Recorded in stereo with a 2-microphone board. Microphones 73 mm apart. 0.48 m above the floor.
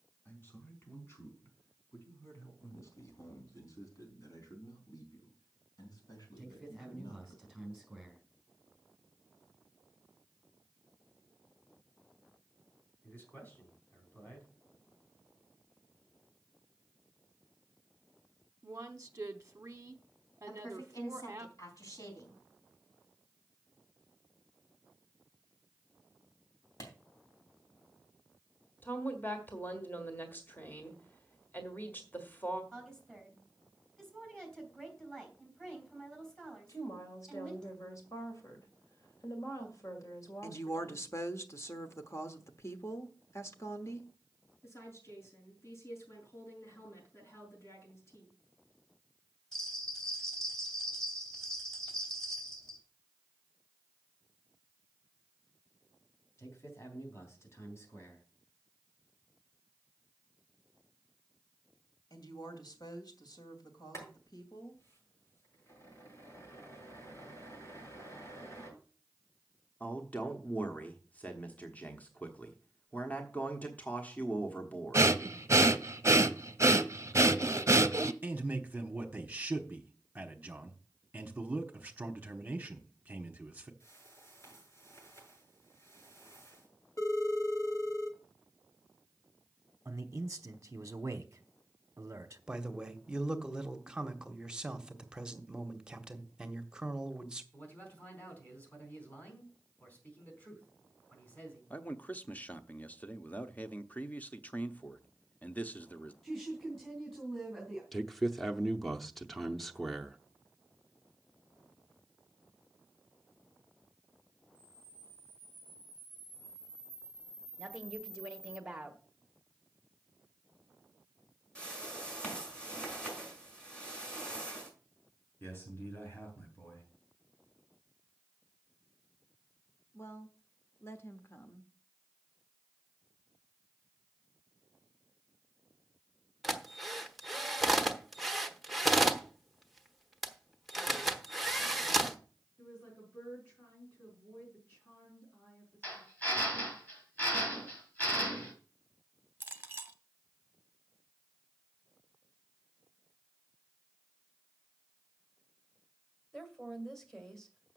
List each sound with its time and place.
0.2 s a man speaking: 30° left (ahead or behind), 4.5 m; by 7.4 s 75° left (ahead or behind), 4.5 m
6.4 s a man speaking: centre (ahead or behind), 4 m
13.0 s a man speaking: 25° left (ahead or behind), 3.5 m
18.6 s a woman speaking: 35° right (ahead or behind), 0.9 m
20.5 s a woman speaking: 50° left (ahead or behind), 4 m
26.8 s a clap: 55° left (ahead or behind), 3 m
28.8 s a woman speaking: 25° left (ahead or behind), 1.6 m
32.7 s a woman speaking: 5° left (ahead or behind), 4 m
36.7 s a woman speaking: 45° left (ahead or behind), 2.5 m
40.4 s a woman speaking: 40° left (ahead or behind), 1.2 m
44.6 s a woman speaking: 40° left (ahead or behind), 6.5 m
49.5 s a bell: 10° left (ahead or behind), 3 m
56.4 s a man speaking: 40° left (ahead or behind), 3.5 m
62.1 s a woman speaking: 70° left (ahead or behind), 2.5 m
63.9 s boiling: 40° left (ahead or behind), 7 m
69.8 s a man speaking: 20° left (ahead or behind), 1.2 m
74.9 s breathing: 40° right (ahead or behind), 0.7 m
78.2 s a man speaking: 25° right (ahead or behind), 1.1 m
83.8 s a whoosh: 40° left (ahead or behind), 7.5 m
87.0 s a phone ringing: 45° left (ahead or behind), 1.3 m
89.8 s a man speaking: 35° right (ahead or behind), 0.9 m
92.5 s a man speaking: 10° right (ahead or behind), 1.1 m
97.5 s a man speaking: 25° left (ahead or behind), 4 m
101.7 s a man speaking: 20° left (ahead or behind), 0.7 m
106.2 s a woman speaking: centre (ahead or behind), 3.5 m
107.9 s a man speaking: centre (ahead or behind), 0.7 m
114.5 s a camera shutter: 70° left (ahead or behind), 4.5 m
117.6 s a woman speaking: 10° right (ahead or behind), 1.1 m
121.5 s a whoosh: 15° left (ahead or behind), 5.5 m
125.4 s a man speaking: 30° left (ahead or behind), 7 m
129.9 s a woman speaking: 35° left (ahead or behind), 1.0 m
136.4 s a drill: centre (ahead or behind), 1.1 m
142.6 s a woman speaking: 30° left (ahead or behind), 5.5 m
145.8 s a drill: 25° left (ahead or behind), 6.5 m
149.4 s a clink: 30° right (ahead or behind), 1.0 m
156.3 s a woman speaking: 5° left (ahead or behind), 2 m